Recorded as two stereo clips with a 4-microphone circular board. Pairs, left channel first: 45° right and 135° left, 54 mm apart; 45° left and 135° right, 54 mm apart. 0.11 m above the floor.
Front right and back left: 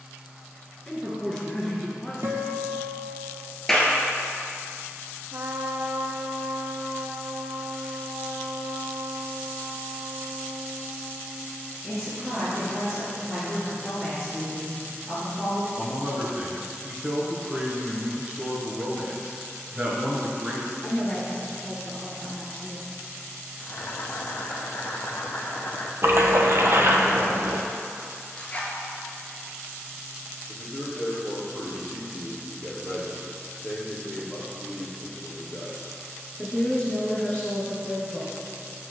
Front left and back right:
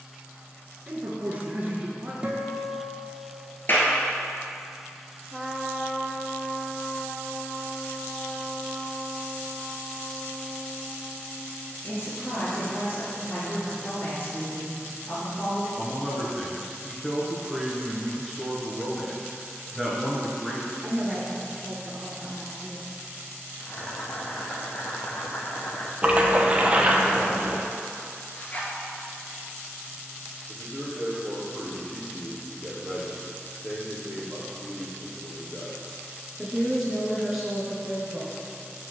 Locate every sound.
0.9 s a man speaking: 120° right, 1.6 m
2.2 s a guitar: 160° left, 0.9 m
3.7 s a clap: 35° left, 1.4 m
5.3 s a trumpet: 130° left, 0.8 m
11.8 s a woman speaking: 45° left, 2 m
15.8 s a man speaking: 120° left, 1.1 m
20.8 s a woman speaking: 35° right, 1.6 m
23.6 s boiling: straight ahead, 0.8 m
26.0 s a splash: 160° left, 0.8 m
28.4 s a zipper: 5° left, 1.4 m
30.5 s a man speaking: straight ahead, 2.5 m
36.4 s a woman speaking: 55° right, 1.4 m